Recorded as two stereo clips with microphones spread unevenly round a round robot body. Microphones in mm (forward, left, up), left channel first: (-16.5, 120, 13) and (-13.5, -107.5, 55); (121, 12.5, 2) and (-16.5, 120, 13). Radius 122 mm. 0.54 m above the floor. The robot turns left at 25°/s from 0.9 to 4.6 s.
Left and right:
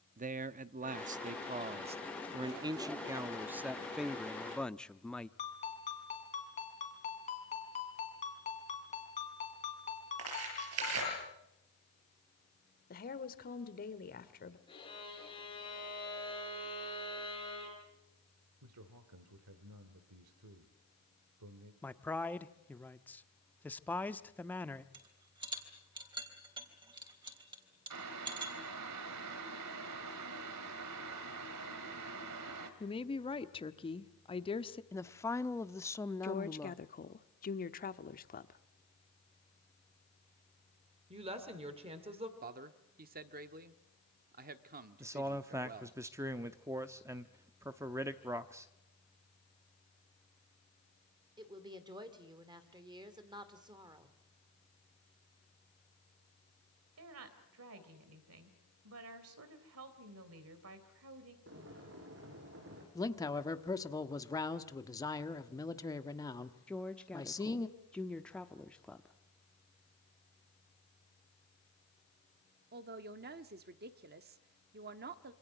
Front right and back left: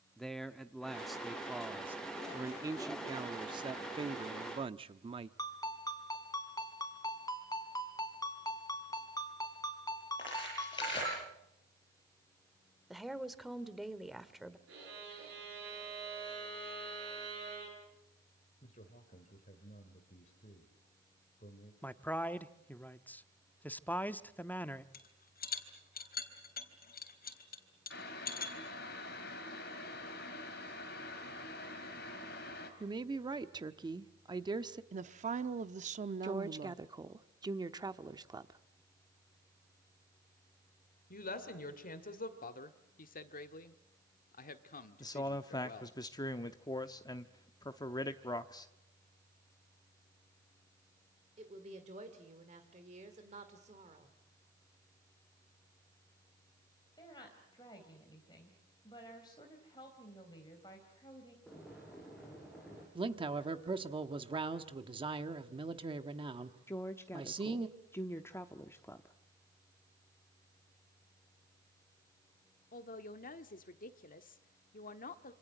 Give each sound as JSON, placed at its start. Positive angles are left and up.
{"t": 0.2, "sound": "a man speaking", "azimuth_deg": -115, "distance_m": 0.6}
{"t": 5.4, "sound": "a ringtone", "azimuth_deg": 30, "distance_m": 3.0}
{"t": 10.2, "sound": "tearing paper", "azimuth_deg": -110, "distance_m": 8.5}
{"t": 12.9, "sound": "a woman speaking", "azimuth_deg": 50, "distance_m": 1.7}
{"t": 14.7, "sound": "a violin", "azimuth_deg": 160, "distance_m": 10.0}
{"t": 18.6, "sound": "a man speaking", "azimuth_deg": -90, "distance_m": 1.9}
{"t": 21.8, "sound": "a man speaking", "azimuth_deg": 30, "distance_m": 0.9}
{"t": 24.9, "sound": "a rattle", "azimuth_deg": -15, "distance_m": 3.5}
{"t": 27.9, "sound": "boiling", "azimuth_deg": -75, "distance_m": 2.5}
{"t": 32.8, "sound": "a woman speaking", "azimuth_deg": 95, "distance_m": 1.0}
{"t": 34.9, "sound": "a woman speaking", "azimuth_deg": 145, "distance_m": 0.8}
{"t": 36.2, "sound": "a woman speaking", "azimuth_deg": 80, "distance_m": 0.9}
{"t": 41.1, "sound": "a woman speaking", "azimuth_deg": -20, "distance_m": 2.5}
{"t": 42.4, "sound": "a man speaking", "azimuth_deg": -40, "distance_m": 1.2}
{"t": 45.0, "sound": "a man speaking", "azimuth_deg": -5, "distance_m": 0.7}
{"t": 51.4, "sound": "a woman speaking", "azimuth_deg": -165, "distance_m": 2.0}
{"t": 57.0, "sound": "a woman speaking", "azimuth_deg": -110, "distance_m": 3.0}
{"t": 61.5, "sound": "boiling", "azimuth_deg": -125, "distance_m": 5.5}
{"t": 63.0, "sound": "a man speaking", "azimuth_deg": 120, "distance_m": 1.3}
{"t": 66.7, "sound": "a woman speaking", "azimuth_deg": 25, "distance_m": 0.8}
{"t": 72.7, "sound": "a man speaking", "azimuth_deg": -45, "distance_m": 1.0}